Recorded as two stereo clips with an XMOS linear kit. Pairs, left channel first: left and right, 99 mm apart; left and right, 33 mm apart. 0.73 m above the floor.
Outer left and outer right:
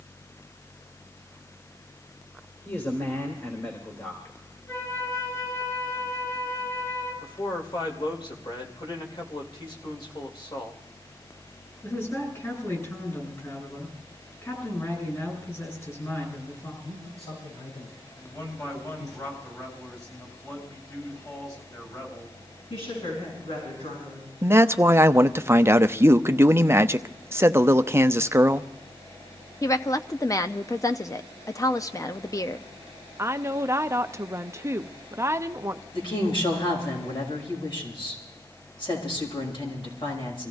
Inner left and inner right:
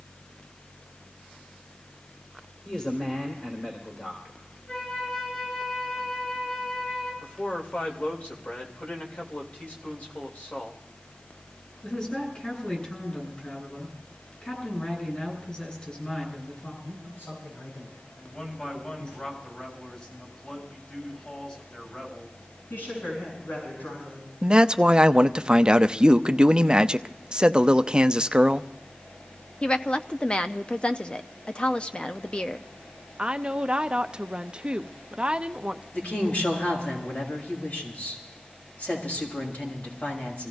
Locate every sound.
2.6 s a man speaking: 30° left (ahead or behind), 3.5 m
4.7 s a flute: 30° left (ahead or behind), 9 m
7.2 s a man speaking: 50° left (ahead or behind), 2.5 m
11.8 s a woman speaking: 30° left (ahead or behind), 9.5 m
16.8 s a man speaking: 80° left, 7.5 m
18.2 s a man speaking: 35° left (ahead or behind), 8 m
22.7 s a woman speaking: 70° left (ahead or behind), 8 m
24.4 s a man speaking: 25° right (ahead or behind), 0.5 m
29.6 s a woman speaking: 30° left (ahead or behind), 0.6 m
33.2 s a woman speaking: 30° right (ahead or behind), 0.6 m
35.9 s a woman speaking: 55° left (ahead or behind), 5 m